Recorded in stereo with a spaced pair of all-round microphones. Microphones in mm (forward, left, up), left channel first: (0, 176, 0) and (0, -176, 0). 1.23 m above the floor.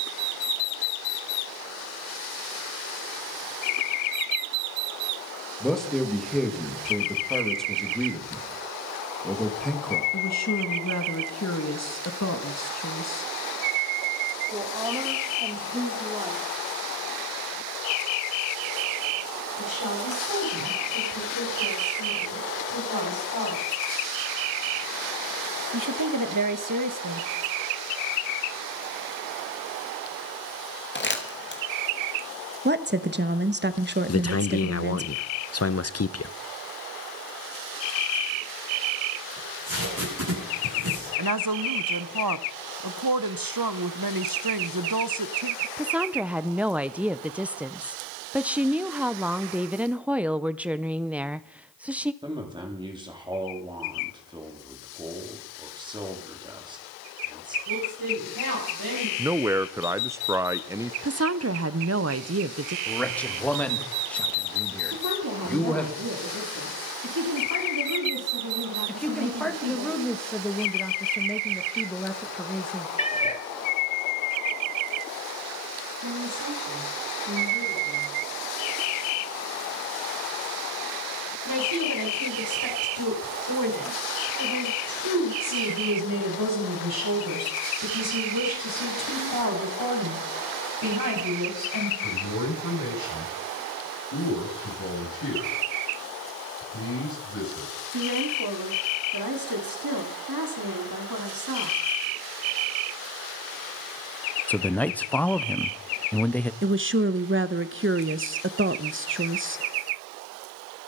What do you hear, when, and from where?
5.6 s a man speaking: centre (ahead or behind), 2 m
10.1 s a woman speaking: 50° left (ahead or behind), 1.9 m
14.5 s a woman speaking: 15° right (ahead or behind), 3 m
19.6 s a woman speaking: 75° left (ahead or behind), 7.5 m
25.7 s a woman speaking: 60° right (ahead or behind), 1.3 m
30.9 s crumpling: 30° left (ahead or behind), 2 m
32.6 s a woman speaking: 30° right (ahead or behind), 1.0 m
34.1 s a man speaking: 45° left (ahead or behind), 0.6 m
39.4 s tape being pulled: 75° right (ahead or behind), 8.5 m
41.2 s a woman speaking: 70° right (ahead or behind), 0.9 m
45.8 s a woman speaking: 5° right (ahead or behind), 0.6 m
52.2 s a man speaking: 15° right (ahead or behind), 3.5 m
57.7 s a woman speaking: 85° right, 6.5 m
59.2 s a man speaking: 10° right (ahead or behind), 0.5 m
61.0 s a woman speaking: 45° right (ahead or behind), 0.7 m
62.9 s a man speaking: 5° left (ahead or behind), 1.6 m
64.9 s a woman speaking: 70° right (ahead or behind), 3.5 m
67.0 s a woman speaking: 65° right (ahead or behind), 3 m
68.9 s a woman speaking: 5° left (ahead or behind), 1.6 m
73.0 s a cat meowing: 20° left (ahead or behind), 0.8 m
76.0 s a woman speaking: 60° right (ahead or behind), 8.5 m
81.5 s a woman speaking: 70° right (ahead or behind), 5 m
85.4 s a woman speaking: 85° right, 9 m
92.0 s a man speaking: 70° left (ahead or behind), 7.5 m
97.9 s a woman speaking: 75° right (ahead or behind), 2.5 m
104.5 s a man speaking: 5° left (ahead or behind), 0.7 m
106.6 s a woman speaking: 35° right (ahead or behind), 0.7 m